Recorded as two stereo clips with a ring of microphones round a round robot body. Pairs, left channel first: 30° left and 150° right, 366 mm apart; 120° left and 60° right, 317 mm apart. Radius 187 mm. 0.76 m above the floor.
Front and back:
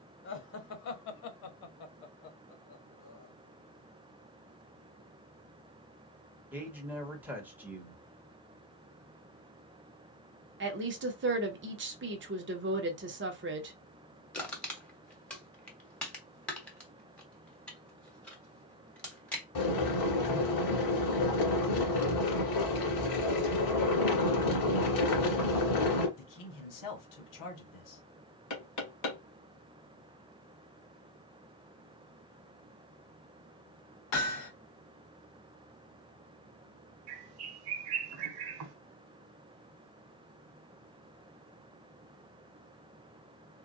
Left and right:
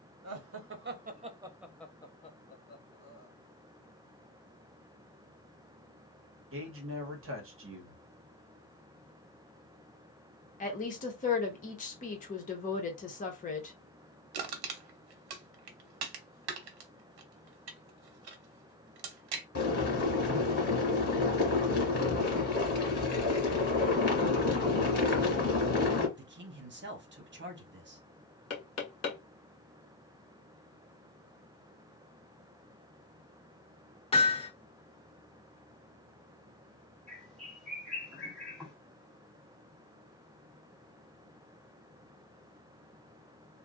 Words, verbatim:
Gage never touched you. At least a third of each speech was devoted to suffrage. The king himself took charge of this.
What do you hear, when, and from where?
0.2 s laughter: 25° right, 1.1 m; by 3.3 s 70° left, 1.3 m
6.5 s a man speaking: 65° right, 1.2 m
10.6 s a woman speaking: 170° left, 0.9 m
14.3 s crushing: 55° right, 0.9 m
19.6 s boiling: 60° left, 1.9 m
26.2 s a man speaking: 5° right, 1.2 m
28.5 s knocking: 75° left, 1.9 m
34.1 s hammering: 50° left, 2 m
37.1 s a bird: 150° right, 0.8 m